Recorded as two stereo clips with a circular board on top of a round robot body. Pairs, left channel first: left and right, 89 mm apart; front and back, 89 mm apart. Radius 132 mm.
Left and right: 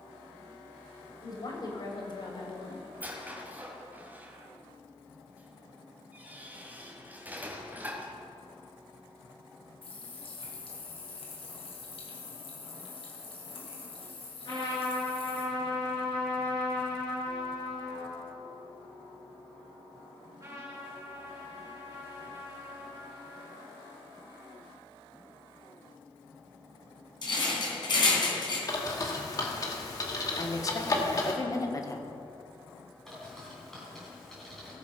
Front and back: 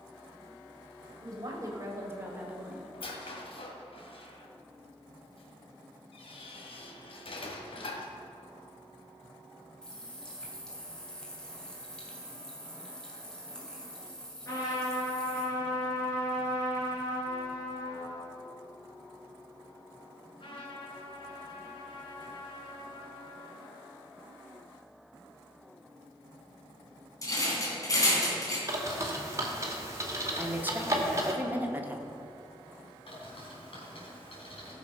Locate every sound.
1.2 s a woman speaking: 130° left, 3 m; by 2.9 s 100° left, 1.9 m
2.9 s a squeak: 15° right, 1.5 m
9.8 s a running tap: 80° left, 2.5 m
14.4 s a trumpet: 55° left, 5 m
20.4 s a trumpet: 30° right, 4 m
27.2 s a rattle: 55° left, 3 m
28.7 s a bird: 130° left, 2 m
30.4 s a woman speaking: 120° left, 1.6 m
33.1 s a bird: 5° left, 3.5 m